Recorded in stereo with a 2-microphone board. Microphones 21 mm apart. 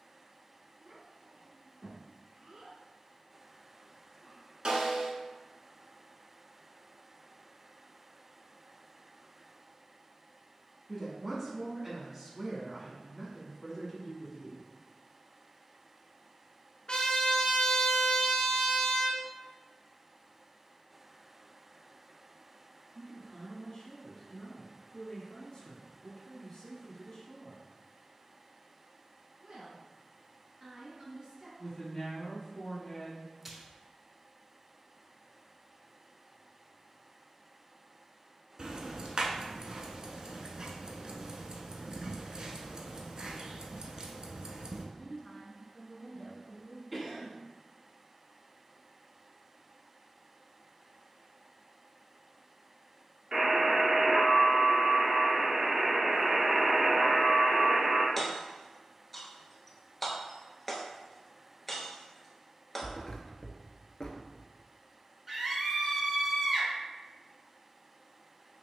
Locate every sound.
0.8 s a child speaking: 25° right (ahead or behind), 1.2 m; by 4.4 s 55° right (ahead or behind), 2.5 m
4.7 s a snare drum: 50° right (ahead or behind), 0.9 m
10.9 s a woman speaking: 20° right (ahead or behind), 1.3 m
16.9 s a trumpet: 50° left (ahead or behind), 0.8 m
22.9 s a man speaking: 35° left (ahead or behind), 1.9 m
29.4 s a woman speaking: 45° right (ahead or behind), 1.6 m
31.6 s a woman speaking: 15° left (ahead or behind), 1.6 m
33.4 s a splash: 15° right (ahead or behind), 0.6 m
38.6 s ticking: 45° right (ahead or behind), 0.6 m
44.9 s a woman speaking: 30° left (ahead or behind), 1.3 m
46.9 s a cough: centre (ahead or behind), 1.1 m
53.3 s a buzzer: 60° right (ahead or behind), 1.4 m
58.2 s hammering: 5° left (ahead or behind), 0.8 m
62.8 s a thud: 30° left (ahead or behind), 0.6 m
65.3 s a scream: 25° right (ahead or behind), 1.6 m